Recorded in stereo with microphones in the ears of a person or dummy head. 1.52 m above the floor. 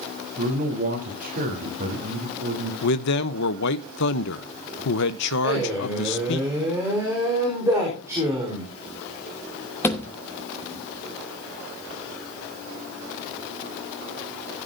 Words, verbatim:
Bruno wanted charity, but it needed. With them were White Thunder, who had charge and of the speed. And action.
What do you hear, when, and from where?
0.4 s a man speaking: 50° right (ahead or behind), 3.5 m
2.8 s a man speaking: 75° left (ahead or behind), 0.8 m
5.4 s a man speaking: 15° right (ahead or behind), 4 m
9.8 s a thud: 15° left (ahead or behind), 2.5 m